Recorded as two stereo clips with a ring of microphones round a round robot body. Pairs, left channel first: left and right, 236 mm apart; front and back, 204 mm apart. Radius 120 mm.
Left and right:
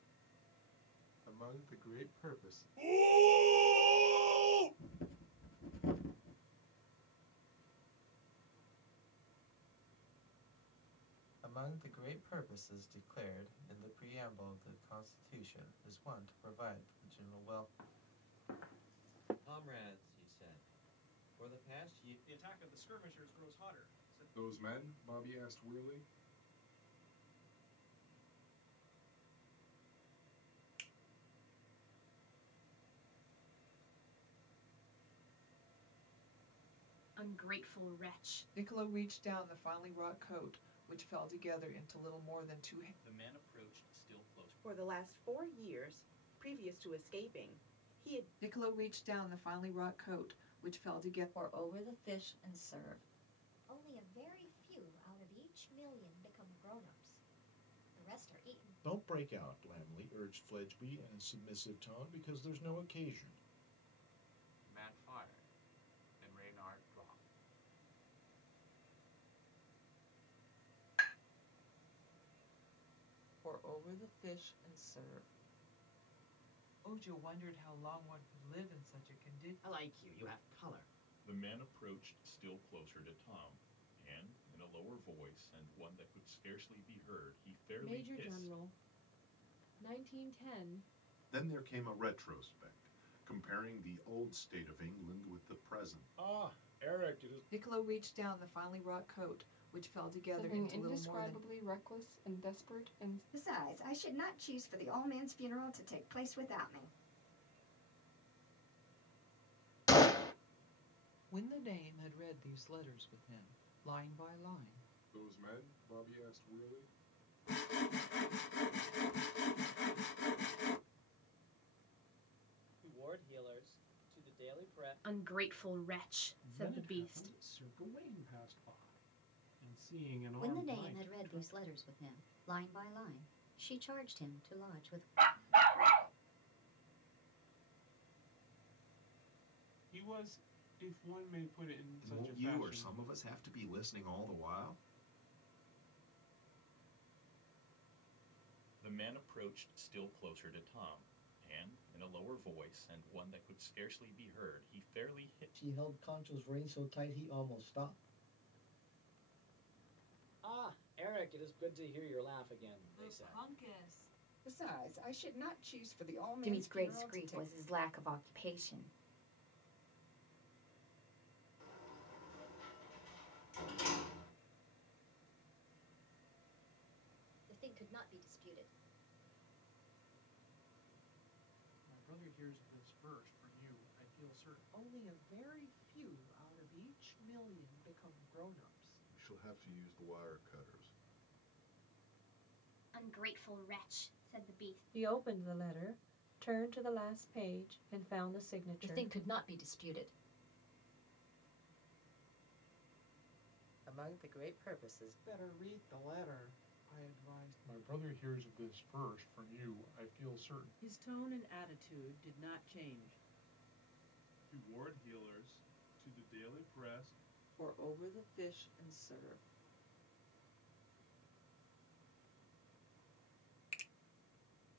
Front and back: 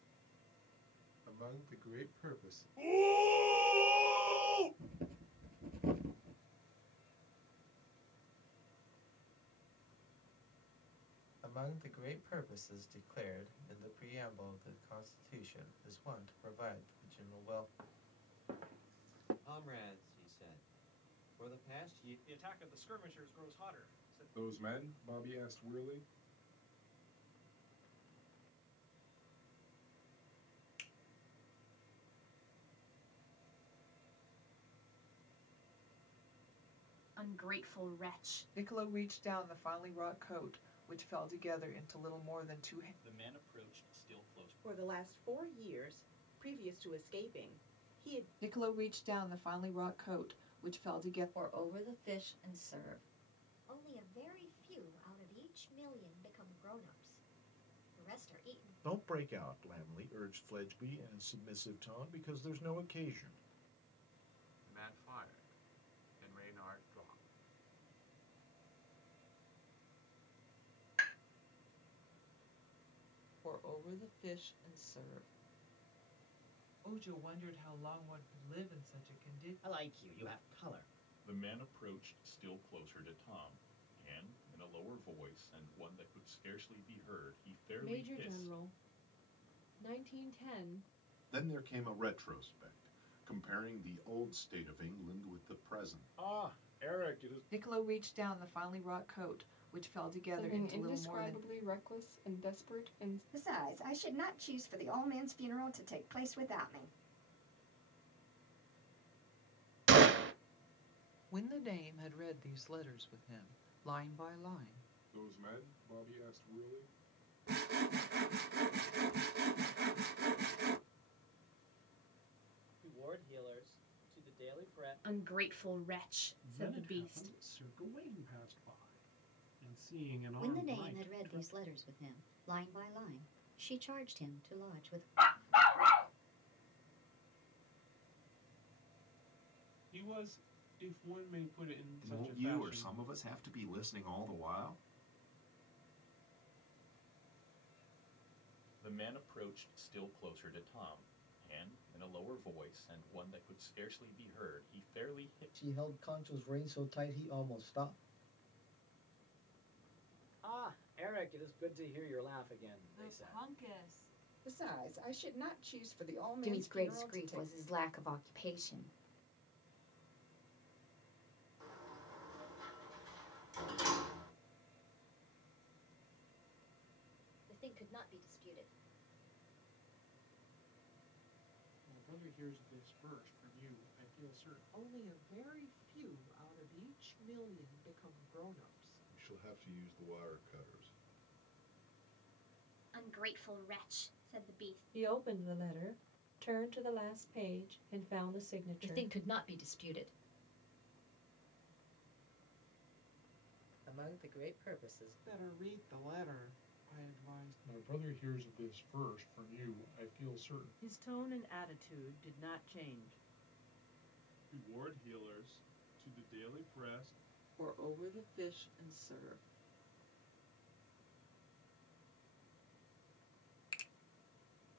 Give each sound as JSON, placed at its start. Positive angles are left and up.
{"t": 1.3, "sound": "a man speaking", "azimuth_deg": 145, "distance_m": 2.5}
{"t": 2.8, "sound": "a scream", "azimuth_deg": -105, "distance_m": 1.0}
{"t": 4.8, "sound": "breathing", "azimuth_deg": 130, "distance_m": 1.1}
{"t": 11.4, "sound": "a man speaking", "azimuth_deg": 35, "distance_m": 1.8}
{"t": 17.8, "sound": "footsteps", "azimuth_deg": 105, "distance_m": 2.5}
{"t": 19.4, "sound": "a man speaking", "azimuth_deg": 60, "distance_m": 1.8}
{"t": 22.2, "sound": "a man speaking", "azimuth_deg": 100, "distance_m": 2.0}
{"t": 24.4, "sound": "a man speaking", "azimuth_deg": 110, "distance_m": 1.9}
{"t": 30.8, "sound": "a finger snap", "azimuth_deg": -40, "distance_m": 1.1}
{"t": 37.2, "sound": "a woman speaking", "azimuth_deg": 110, "distance_m": 2.0}
{"t": 38.5, "sound": "a woman speaking", "azimuth_deg": 70, "distance_m": 1.7}
{"t": 43.0, "sound": "a man speaking", "azimuth_deg": 130, "distance_m": 1.8}
{"t": 44.6, "sound": "a woman speaking", "azimuth_deg": -165, "distance_m": 1.1}
{"t": 48.4, "sound": "a woman speaking", "azimuth_deg": 115, "distance_m": 1.9}
{"t": 51.4, "sound": "a woman speaking", "azimuth_deg": 145, "distance_m": 1.9}
{"t": 53.7, "sound": "a woman speaking", "azimuth_deg": 40, "distance_m": 1.6}
{"t": 58.8, "sound": "a man speaking", "azimuth_deg": 115, "distance_m": 1.1}
{"t": 64.7, "sound": "a man speaking", "azimuth_deg": 105, "distance_m": 3.0}
{"t": 71.0, "sound": "tapping", "azimuth_deg": 155, "distance_m": 2.0}
{"t": 73.4, "sound": "a woman speaking", "azimuth_deg": 25, "distance_m": 1.0}
{"t": 76.8, "sound": "a woman speaking", "azimuth_deg": 130, "distance_m": 3.0}
{"t": 79.6, "sound": "a man speaking", "azimuth_deg": 125, "distance_m": 3.0}
{"t": 81.2, "sound": "a man speaking", "azimuth_deg": 50, "distance_m": 1.5}
{"t": 87.8, "sound": "a woman speaking", "azimuth_deg": 40, "distance_m": 1.1}
{"t": 91.3, "sound": "a man speaking", "azimuth_deg": 120, "distance_m": 2.5}
{"t": 96.2, "sound": "a man speaking", "azimuth_deg": -80, "distance_m": 1.2}
{"t": 97.5, "sound": "a woman speaking", "azimuth_deg": 95, "distance_m": 2.0}
{"t": 100.4, "sound": "a woman speaking", "azimuth_deg": 35, "distance_m": 1.6}
{"t": 103.3, "sound": "a woman speaking", "azimuth_deg": 105, "distance_m": 2.0}
{"t": 109.9, "sound": "a gunshot", "azimuth_deg": 165, "distance_m": 0.5}
{"t": 111.3, "sound": "a woman speaking", "azimuth_deg": 90, "distance_m": 0.9}
{"t": 115.1, "sound": "a man speaking", "azimuth_deg": 125, "distance_m": 2.5}
{"t": 117.5, "sound": "sawing", "azimuth_deg": 135, "distance_m": 0.5}
{"t": 122.8, "sound": "a man speaking", "azimuth_deg": -140, "distance_m": 1.1}
{"t": 125.0, "sound": "a woman speaking", "azimuth_deg": 175, "distance_m": 1.8}
{"t": 126.4, "sound": "a man speaking", "azimuth_deg": 140, "distance_m": 3.0}
{"t": 130.4, "sound": "a woman speaking", "azimuth_deg": 150, "distance_m": 1.1}
{"t": 135.2, "sound": "a dog barking", "azimuth_deg": -30, "distance_m": 0.6}
{"t": 139.9, "sound": "a man speaking", "azimuth_deg": 135, "distance_m": 2.0}
{"t": 142.0, "sound": "a man speaking", "azimuth_deg": 100, "distance_m": 2.5}
{"t": 148.8, "sound": "a man speaking", "azimuth_deg": -60, "distance_m": 1.2}
{"t": 155.6, "sound": "a man speaking", "azimuth_deg": 55, "distance_m": 1.6}
{"t": 160.4, "sound": "a man speaking", "azimuth_deg": -115, "distance_m": 1.0}
{"t": 162.8, "sound": "a woman speaking", "azimuth_deg": 110, "distance_m": 3.5}
{"t": 164.4, "sound": "a woman speaking", "azimuth_deg": 135, "distance_m": 1.5}
{"t": 166.4, "sound": "a woman speaking", "azimuth_deg": -30, "distance_m": 1.0}
{"t": 171.6, "sound": "a sliding door", "azimuth_deg": 110, "distance_m": 3.0}
{"t": 177.5, "sound": "a woman speaking", "azimuth_deg": -75, "distance_m": 1.4}
{"t": 181.8, "sound": "a man speaking", "azimuth_deg": 130, "distance_m": 2.5}
{"t": 184.7, "sound": "a woman speaking", "azimuth_deg": 120, "distance_m": 3.0}
{"t": 189.1, "sound": "a man speaking", "azimuth_deg": 155, "distance_m": 2.0}
{"t": 192.9, "sound": "a woman speaking", "azimuth_deg": 135, "distance_m": 2.5}
{"t": 194.9, "sound": "a woman speaking", "azimuth_deg": 170, "distance_m": 1.4}
{"t": 198.8, "sound": "a woman speaking", "azimuth_deg": 25, "distance_m": 1.4}
{"t": 203.9, "sound": "a man speaking", "azimuth_deg": 180, "distance_m": 1.0}
{"t": 205.2, "sound": "a woman speaking", "azimuth_deg": 125, "distance_m": 3.0}
{"t": 207.6, "sound": "a man speaking", "azimuth_deg": -10, "distance_m": 1.6}
{"t": 210.8, "sound": "a woman speaking", "azimuth_deg": 75, "distance_m": 1.4}
{"t": 214.5, "sound": "a man speaking", "azimuth_deg": 120, "distance_m": 3.0}
{"t": 217.6, "sound": "a woman speaking", "azimuth_deg": 115, "distance_m": 2.5}
{"t": 223.7, "sound": "a finger snap", "azimuth_deg": 50, "distance_m": 0.9}